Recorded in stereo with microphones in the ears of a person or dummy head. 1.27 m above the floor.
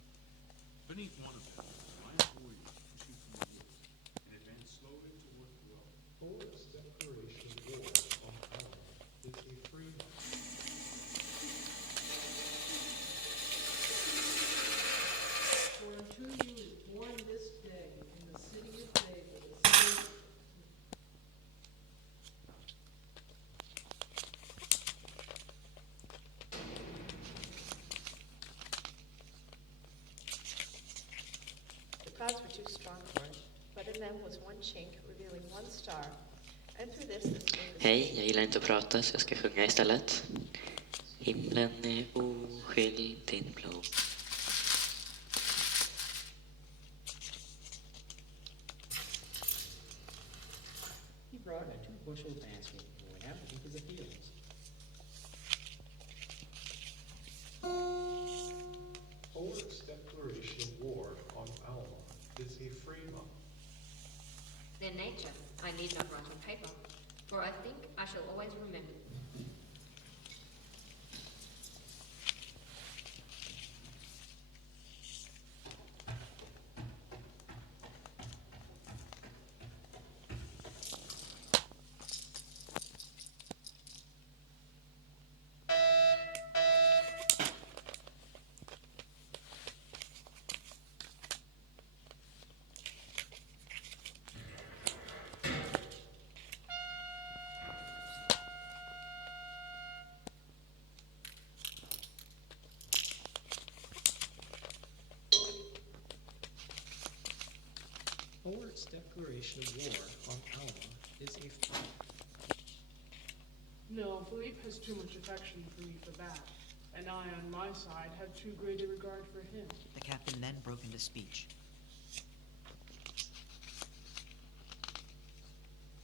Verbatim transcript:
Beneath one of them, my employee issued from the woods and advanced slowly toward the dwelling. Forest Declaration War on Alma is a free market. For unto you is born this day in the city of David a Savior. The clouds were too strong for it, but in them was one chink revealing one star. And through this the Hej, jag gillar inte att prata så jag ska sjunga istället. Himlen är oskyldigt blå. He brought a two-bushel basket and went out into the fields. Forest Declaration War on Alma is a free month. Their nature I need not write on paper, for I think I shall always remember. Forest Declaration War on Alma is a fraud. No, Philippe has too much affection for me for that, and I, on my side, have too great a regard for him. The captain then broke into speech.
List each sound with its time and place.
0.9 s a man speaking: 65° left (ahead or behind), 0.8 m; by 6.1 s 80° left, 4.5 m
6.2 s a man speaking: 60° left (ahead or behind), 5 m
10.2 s sawing: 55° left (ahead or behind), 5 m
15.8 s a woman speaking: 70° left (ahead or behind), 9 m
19.6 s breaking glass: 35° right (ahead or behind), 0.9 m
26.5 s an explosion: 35° left (ahead or behind), 2.5 m
32.0 s a woman speaking: 10° right (ahead or behind), 4 m
37.2 s singing: 50° right (ahead or behind), 0.5 m
43.9 s crumpling: 60° left (ahead or behind), 1.0 m
48.9 s keys jangling: 35° left (ahead or behind), 3.5 m
51.3 s a man speaking: 35° left (ahead or behind), 3 m
57.6 s a guitar: 85° left, 8 m
59.3 s a man speaking: 50° left (ahead or behind), 5 m
64.8 s a woman speaking: 35° left (ahead or behind), 5.5 m
69.0 s running footsteps: 80° left, 6 m; by 74.2 s 45° left (ahead or behind), 7 m
75.7 s running footsteps: 40° left (ahead or behind), 2.5 m; by 80.7 s 55° left (ahead or behind), 7.5 m
80.8 s chewing: 65° left (ahead or behind), 2.0 m
85.7 s a fire alarm: 70° left (ahead or behind), 6 m
87.4 s a pop: 40° right (ahead or behind), 0.8 m
94.3 s a cupboard door: 80° left, 8.5 m
96.7 s a trumpet: 15° right (ahead or behind), 2.5 m
101.2 s a crack: 35° left (ahead or behind), 3.5 m
105.3 s a cowbell: 5° right (ahead or behind), 4 m
108.4 s a man speaking: 50° left (ahead or behind), 1.4 m
111.7 s a whoosh: 15° left (ahead or behind), 0.8 m
113.9 s a woman speaking: 15° right (ahead or behind), 1.7 m
120.0 s a man speaking: 70° left (ahead or behind), 0.6 m